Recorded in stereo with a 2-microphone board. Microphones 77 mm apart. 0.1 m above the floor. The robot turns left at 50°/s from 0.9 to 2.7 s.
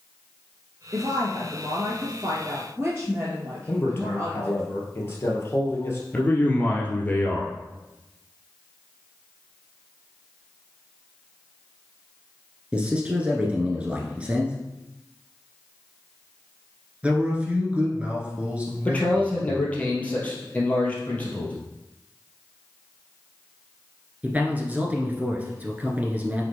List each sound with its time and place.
0.9 s a woman speaking: 55° right, 1.7 m; by 4.6 s 145° right, 1.7 m
3.7 s a man speaking: 35° left (ahead or behind), 1.8 m
6.1 s a man speaking: 20° left (ahead or behind), 1.4 m
12.7 s a man speaking: 15° right (ahead or behind), 1.2 m
17.0 s a man speaking: 15° right (ahead or behind), 1.5 m
18.9 s a man speaking: 20° left (ahead or behind), 2.5 m
24.2 s a man speaking: 20° right (ahead or behind), 1.2 m